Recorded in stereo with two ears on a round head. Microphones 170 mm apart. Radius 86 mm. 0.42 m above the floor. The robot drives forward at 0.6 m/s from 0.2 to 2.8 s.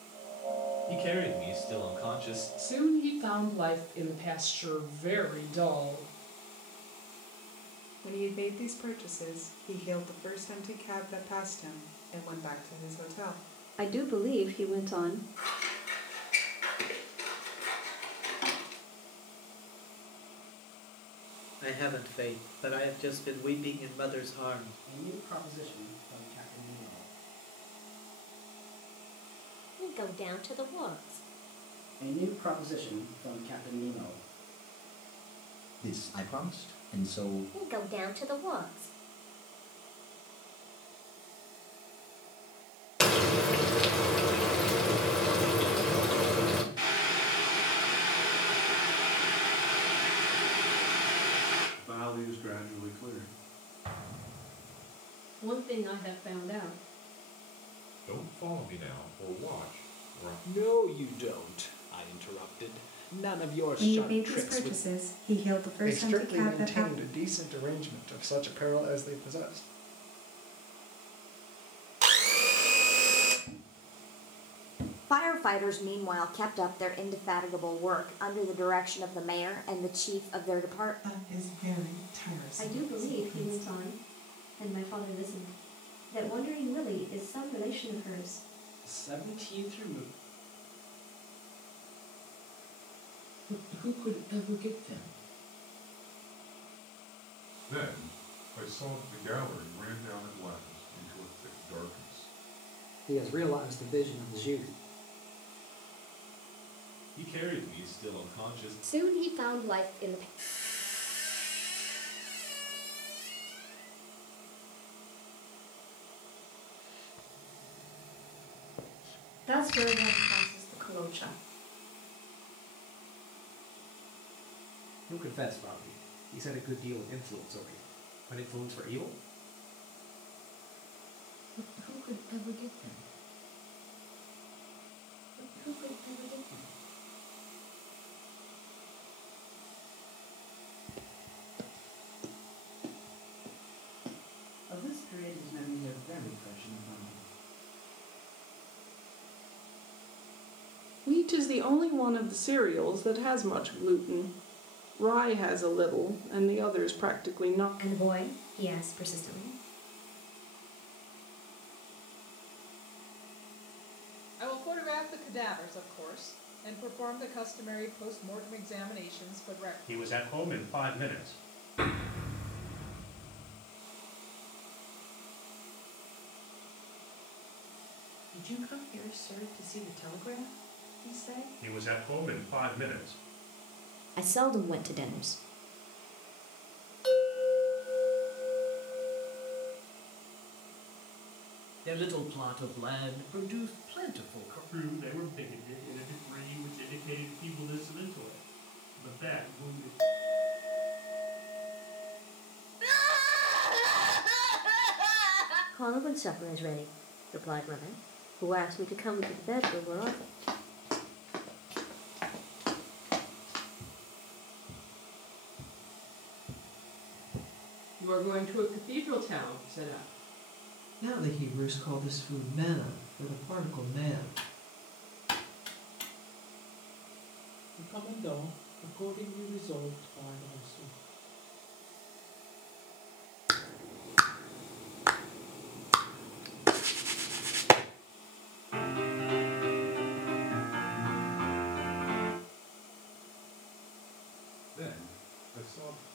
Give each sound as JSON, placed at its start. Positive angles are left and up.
{"t": 0.9, "sound": "a man speaking", "side_deg": 5, "distance_m": 6.0}
{"t": 2.6, "sound": "a woman speaking", "side_deg": -40, "distance_m": 2.5}
{"t": 8.0, "sound": "a woman speaking", "side_deg": 30, "distance_m": 1.6}
{"t": 13.8, "sound": "a woman speaking", "side_deg": -10, "distance_m": 1.2}
{"t": 15.4, "sound": "scissors", "side_deg": 40, "distance_m": 1.8}
{"t": 21.6, "sound": "a man speaking", "side_deg": 50, "distance_m": 1.2}
{"t": 24.9, "sound": "a man speaking", "side_deg": -70, "distance_m": 4.0}
{"t": 29.8, "sound": "a woman speaking", "side_deg": 30, "distance_m": 1.0}
{"t": 32.0, "sound": "a man speaking", "side_deg": -20, "distance_m": 5.5}
{"t": 35.8, "sound": "a man speaking", "side_deg": 20, "distance_m": 1.7}
{"t": 37.5, "sound": "a woman speaking", "side_deg": -10, "distance_m": 1.4}
{"t": 43.0, "sound": "frying", "side_deg": 5, "distance_m": 1.6}
{"t": 46.8, "sound": "boiling", "side_deg": -25, "distance_m": 6.5}
{"t": 51.8, "sound": "a man speaking", "side_deg": -5, "distance_m": 5.5}
{"t": 53.9, "sound": "an explosion", "side_deg": -30, "distance_m": 0.7}
{"t": 55.4, "sound": "a woman speaking", "side_deg": -10, "distance_m": 5.0}
{"t": 58.1, "sound": "a man speaking", "side_deg": 50, "distance_m": 1.7}
{"t": 60.5, "sound": "a man speaking", "side_deg": 35, "distance_m": 0.9}
{"t": 63.8, "sound": "a woman speaking", "side_deg": -70, "distance_m": 2.5}
{"t": 65.8, "sound": "a man speaking", "side_deg": -45, "distance_m": 1.4}
{"t": 72.0, "sound": "a blender", "side_deg": -40, "distance_m": 0.9}
{"t": 73.5, "sound": "a thud", "side_deg": -40, "distance_m": 0.8}
{"t": 75.1, "sound": "a woman speaking", "side_deg": 20, "distance_m": 0.8}
{"t": 81.0, "sound": "a woman speaking", "side_deg": -70, "distance_m": 4.0}
{"t": 82.6, "sound": "a woman speaking", "side_deg": 15, "distance_m": 4.0}
{"t": 88.8, "sound": "a man speaking", "side_deg": 0, "distance_m": 5.5}
{"t": 93.5, "sound": "a man speaking", "side_deg": -25, "distance_m": 5.5}
{"t": 97.7, "sound": "a man speaking", "side_deg": -20, "distance_m": 3.0}
{"t": 103.1, "sound": "a man speaking", "side_deg": 20, "distance_m": 1.6}
{"t": 107.2, "sound": "a man speaking", "side_deg": -40, "distance_m": 6.0}
{"t": 108.8, "sound": "a woman speaking", "side_deg": -40, "distance_m": 1.1}
{"t": 110.4, "sound": "a squeak", "side_deg": 10, "distance_m": 5.5}
{"t": 117.2, "sound": "writing", "side_deg": 80, "distance_m": 0.6}
{"t": 119.5, "sound": "a woman speaking", "side_deg": -45, "distance_m": 3.5}
{"t": 125.1, "sound": "a man speaking", "side_deg": -15, "distance_m": 2.5}
{"t": 131.6, "sound": "a man speaking", "side_deg": -65, "distance_m": 2.5}
{"t": 135.4, "sound": "a man speaking", "side_deg": -55, "distance_m": 2.0}
{"t": 140.9, "sound": "footsteps", "side_deg": -40, "distance_m": 0.5}
{"t": 144.7, "sound": "a man speaking", "side_deg": 15, "distance_m": 2.5}
{"t": 151.1, "sound": "a woman speaking", "side_deg": -25, "distance_m": 0.9}
{"t": 157.8, "sound": "a woman speaking", "side_deg": 60, "distance_m": 1.7}
{"t": 164.4, "sound": "a woman speaking", "side_deg": 20, "distance_m": 1.6}
{"t": 169.9, "sound": "a man speaking", "side_deg": 20, "distance_m": 3.0}
{"t": 171.8, "sound": "an explosion", "side_deg": 5, "distance_m": 5.5}
{"t": 178.3, "sound": "a woman speaking", "side_deg": 45, "distance_m": 1.8}
{"t": 181.6, "sound": "a man speaking", "side_deg": -65, "distance_m": 3.0}
{"t": 184.2, "sound": "a woman speaking", "side_deg": -40, "distance_m": 0.9}
{"t": 187.0, "sound": "a bell", "side_deg": 5, "distance_m": 1.1}
{"t": 191.8, "sound": "a man speaking", "side_deg": -55, "distance_m": 1.9}
{"t": 194.7, "sound": "a man speaking", "side_deg": -60, "distance_m": 4.0}
{"t": 200.0, "sound": "a bell", "side_deg": 15, "distance_m": 0.5}
{"t": 202.8, "sound": "crying", "side_deg": -30, "distance_m": 0.6}
{"t": 205.7, "sound": "a woman speaking", "side_deg": 15, "distance_m": 0.8}
{"t": 209.2, "sound": "running footsteps", "side_deg": -40, "distance_m": 2.5}
{"t": 213.8, "sound": "footsteps", "side_deg": -35, "distance_m": 3.5}
{"t": 218.0, "sound": "a woman speaking", "side_deg": -75, "distance_m": 3.0}
{"t": 221.0, "sound": "a woman speaking", "side_deg": -35, "distance_m": 3.5}
{"t": 224.4, "sound": "typing on a keyboard", "side_deg": 30, "distance_m": 1.6}
{"t": 227.8, "sound": "a woman speaking", "side_deg": 15, "distance_m": 6.0}
{"t": 233.5, "sound": "a clap", "side_deg": -15, "distance_m": 0.6}
{"t": 238.7, "sound": "a piano", "side_deg": -75, "distance_m": 2.5}
{"t": 244.8, "sound": "a man speaking", "side_deg": 20, "distance_m": 5.0}